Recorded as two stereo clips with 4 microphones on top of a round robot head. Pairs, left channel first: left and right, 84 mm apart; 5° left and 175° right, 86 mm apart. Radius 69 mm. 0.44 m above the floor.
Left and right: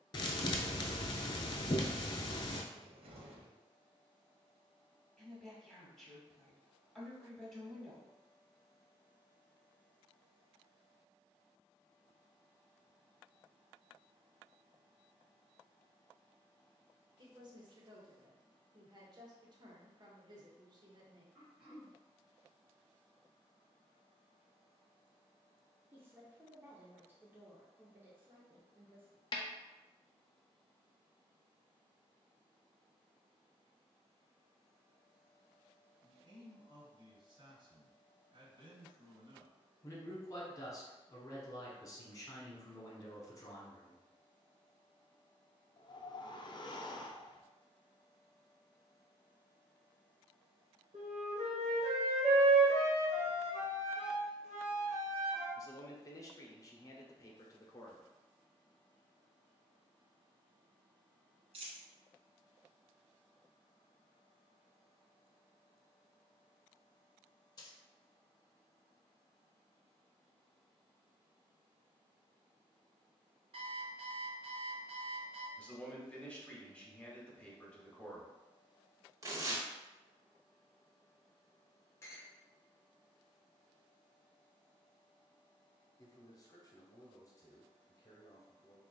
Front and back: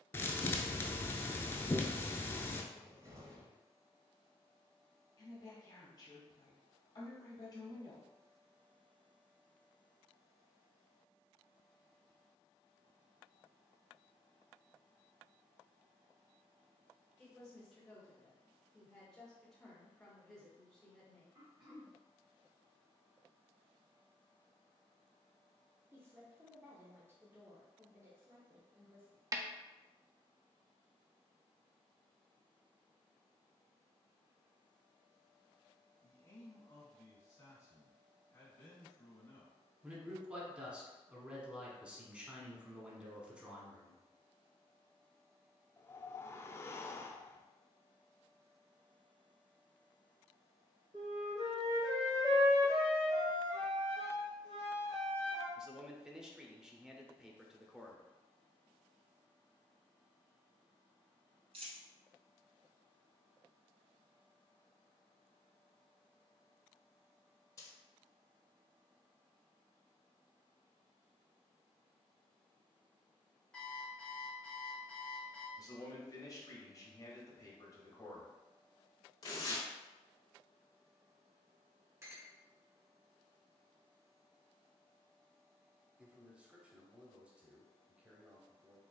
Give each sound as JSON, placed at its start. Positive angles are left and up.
{"t": 0.1, "sound": "a thud", "azimuth_deg": 65, "distance_m": 0.6}
{"t": 2.7, "sound": "a cupboard door", "azimuth_deg": -115, "distance_m": 0.8}
{"t": 5.2, "sound": "a woman speaking", "azimuth_deg": 5, "distance_m": 1.8}
{"t": 17.2, "sound": "a woman speaking", "azimuth_deg": -80, "distance_m": 1.2}
{"t": 21.4, "sound": "throat clearing", "azimuth_deg": -170, "distance_m": 1.7}
{"t": 25.9, "sound": "a woman speaking", "azimuth_deg": -130, "distance_m": 0.8}
{"t": 29.3, "sound": "a snare drum", "azimuth_deg": 130, "distance_m": 0.5}
{"t": 36.0, "sound": "a man speaking", "azimuth_deg": -60, "distance_m": 1.8}
{"t": 39.8, "sound": "a man speaking", "azimuth_deg": 115, "distance_m": 1.4}
{"t": 45.8, "sound": "a whoosh", "azimuth_deg": 60, "distance_m": 0.5}
{"t": 50.9, "sound": "a flute", "azimuth_deg": -120, "distance_m": 1.2}
{"t": 55.6, "sound": "a man speaking", "azimuth_deg": 105, "distance_m": 0.8}
{"t": 61.5, "sound": "a dropped coin", "azimuth_deg": -135, "distance_m": 0.8}
{"t": 67.6, "sound": "a dropped coin", "azimuth_deg": 50, "distance_m": 0.8}
{"t": 73.5, "sound": "an alarm clock", "azimuth_deg": -80, "distance_m": 0.8}
{"t": 75.6, "sound": "a man speaking", "azimuth_deg": 20, "distance_m": 1.3}
{"t": 79.2, "sound": "tearing paper", "azimuth_deg": -40, "distance_m": 1.0}
{"t": 82.0, "sound": "a clink", "azimuth_deg": 140, "distance_m": 1.0}
{"t": 86.0, "sound": "a man speaking", "azimuth_deg": 110, "distance_m": 1.1}